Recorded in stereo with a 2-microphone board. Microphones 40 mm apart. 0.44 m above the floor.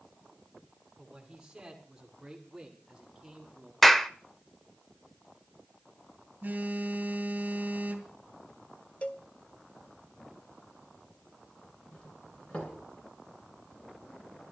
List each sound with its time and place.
1.0 s a man speaking: 15° right (ahead or behind), 4.5 m; by 3.7 s 5° right (ahead or behind), 6 m
3.8 s a clap: 5° left (ahead or behind), 0.9 m
6.4 s a phone buzzing: 40° right (ahead or behind), 2.5 m
9.0 s a cowbell: 30° left (ahead or behind), 1.3 m
11.9 s a doorbell: 30° left (ahead or behind), 7 m